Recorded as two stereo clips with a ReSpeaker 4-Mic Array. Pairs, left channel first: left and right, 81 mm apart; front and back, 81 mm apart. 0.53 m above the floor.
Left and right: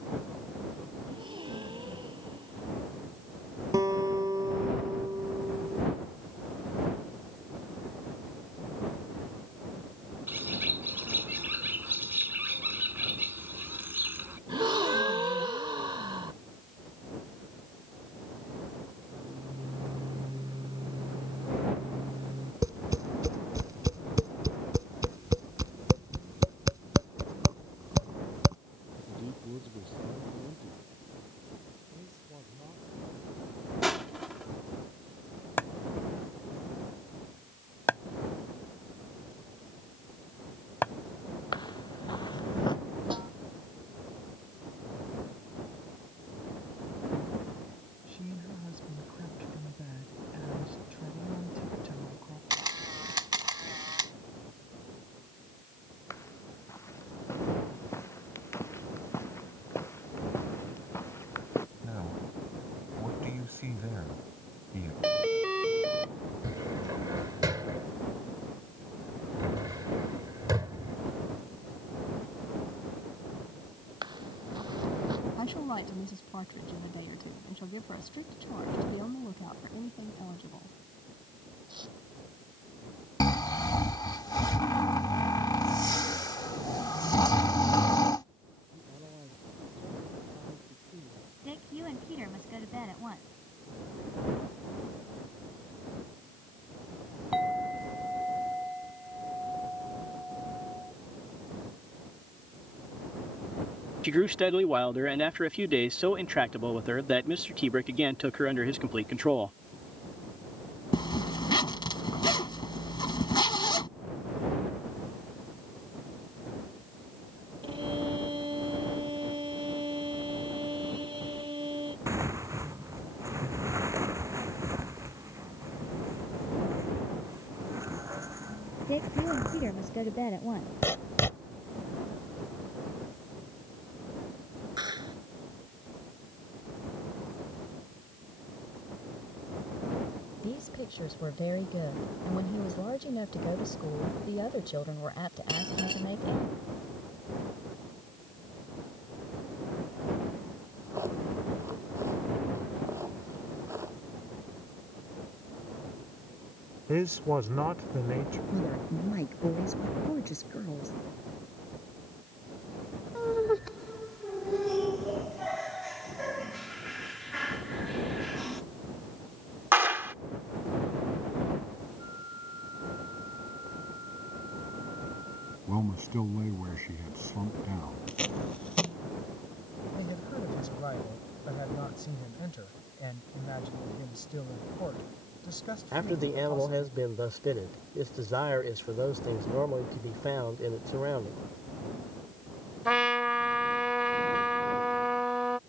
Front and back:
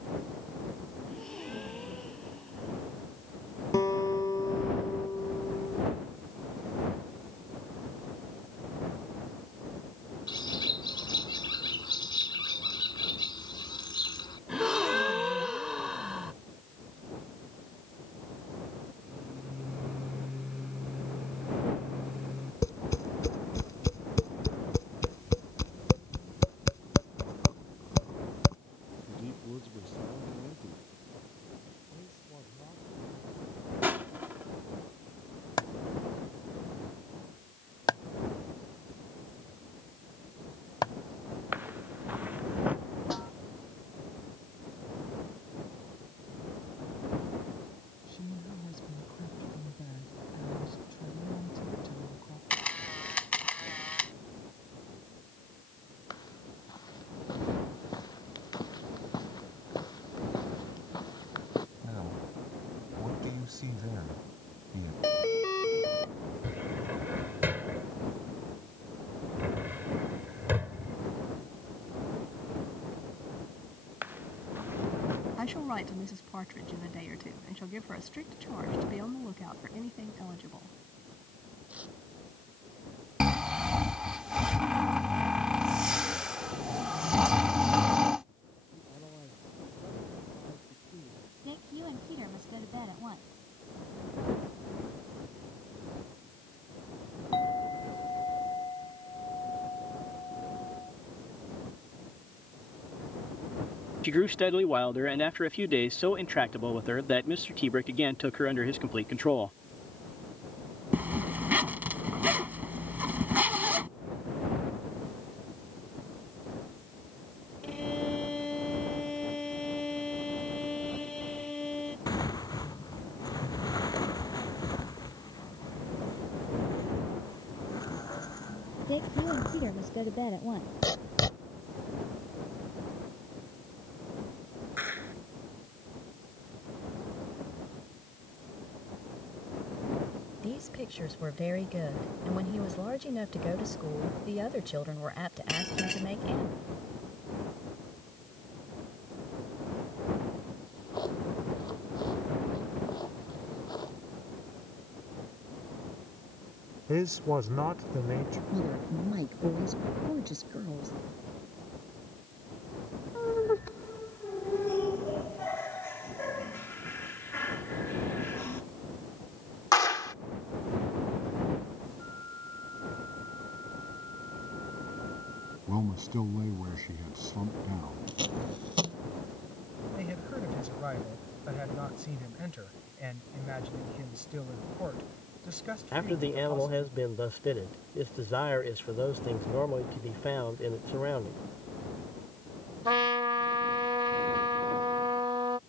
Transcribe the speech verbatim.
See there, you. I shall write to Missus Partridge in a day or two, and shall give her a strict charge to be on the lookout for anything eligible. Dick, you and Peter must go to bed at once. She grew steadily wilder, and after a few days so intractable with her that Mister Tebrick again took her under his complete control. Dick, you and Peter must go to bed at once. These pictures were very good, and when he was large enough to go to school, the other children were apt to ask him to make any. His was not the nature. Mother and Mike, boys, what gorgeous girls. Wilma still lay where she had slumped down. They had heard of his arrival, but had not seen him enter, and, imagining him still in court, discussed... After the animal has been thus fitted, its desire is for those things normally to be found in its surroundings.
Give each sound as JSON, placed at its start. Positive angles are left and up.
{"t": 1.1, "sound": "a gasp", "azimuth_deg": -80}
{"t": 3.7, "sound": "a guitar", "azimuth_deg": -45}
{"t": 10.3, "sound": "a bird", "azimuth_deg": -25}
{"t": 14.5, "sound": "a gasp", "azimuth_deg": -100}
{"t": 19.1, "sound": "a microwave", "azimuth_deg": -100}
{"t": 22.6, "sound": "tapping", "azimuth_deg": -45}
{"t": 29.0, "sound": "a man speaking", "azimuth_deg": -90}
{"t": 31.9, "sound": "a man speaking", "azimuth_deg": -40}
{"t": 33.8, "sound": "crushing", "azimuth_deg": -170}
{"t": 35.6, "sound": "chopping", "azimuth_deg": 30}
{"t": 41.5, "sound": "footsteps", "azimuth_deg": 115}
{"t": 43.1, "sound": "a snare drum", "azimuth_deg": -95}
{"t": 48.1, "sound": "a woman speaking", "azimuth_deg": -15}
{"t": 52.5, "sound": "a camera shutter", "azimuth_deg": -70}
{"t": 56.1, "sound": "footsteps", "azimuth_deg": 35}
{"t": 61.8, "sound": "a man speaking", "azimuth_deg": -150}
{"t": 65.0, "sound": "a doorbell", "azimuth_deg": -20}
{"t": 66.4, "sound": "a cupboard door", "azimuth_deg": -120}
{"t": 74.0, "sound": "footsteps", "azimuth_deg": -115}
{"t": 75.4, "sound": "a woman speaking", "azimuth_deg": 85}
{"t": 81.7, "sound": "tearing paper", "azimuth_deg": -105}
{"t": 83.2, "sound": "snoring", "azimuth_deg": 100}
{"t": 88.7, "sound": "a man speaking", "azimuth_deg": -65}
{"t": 91.4, "sound": "a woman speaking", "azimuth_deg": -160}
{"t": 97.3, "sound": "a clink", "azimuth_deg": -5}
{"t": 104.0, "sound": "a man speaking", "azimuth_deg": -35}
{"t": 110.9, "sound": "a zipper", "azimuth_deg": 110}
{"t": 117.6, "sound": "a violin", "azimuth_deg": -80}
{"t": 122.1, "sound": "tearing paper", "azimuth_deg": -35}
{"t": 128.9, "sound": "a woman speaking", "azimuth_deg": 35}
{"t": 130.8, "sound": "writing", "azimuth_deg": 35}
{"t": 134.8, "sound": "a clap", "azimuth_deg": -115}
{"t": 140.4, "sound": "a woman speaking", "azimuth_deg": 85}
{"t": 145.5, "sound": "dishes clattering", "azimuth_deg": -95}
{"t": 150.5, "sound": "a drawer", "azimuth_deg": -35}
{"t": 156.9, "sound": "a man speaking", "azimuth_deg": -140}
{"t": 158.5, "sound": "a woman speaking", "azimuth_deg": 145}
{"t": 163.2, "sound": "laughter", "azimuth_deg": 5}
{"t": 169.7, "sound": "a clap", "azimuth_deg": -30}
{"t": 172.0, "sound": "a flute", "azimuth_deg": -55}
{"t": 175.7, "sound": "a man speaking", "azimuth_deg": -145}
{"t": 178.1, "sound": "tape being pulled", "azimuth_deg": 170}
{"t": 180.0, "sound": "a man speaking", "azimuth_deg": 105}
{"t": 185.9, "sound": "a man speaking", "azimuth_deg": -55}
{"t": 192.8, "sound": "a trumpet", "azimuth_deg": -170}